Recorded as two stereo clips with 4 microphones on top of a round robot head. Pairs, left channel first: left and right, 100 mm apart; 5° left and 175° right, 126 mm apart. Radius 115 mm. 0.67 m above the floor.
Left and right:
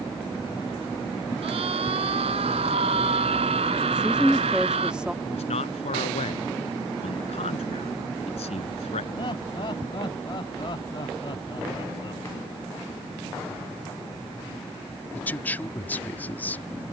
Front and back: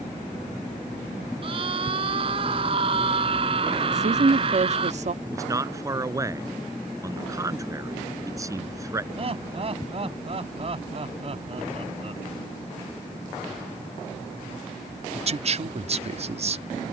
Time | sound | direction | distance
1.4 | a scream | 125° right | ?
3.9 | a woman speaking | 170° right | ?
5.2 | a man speaking | 120° left | ?
9.2 | laughter | 145° left | ?
15.2 | a man speaking | 160° left | ?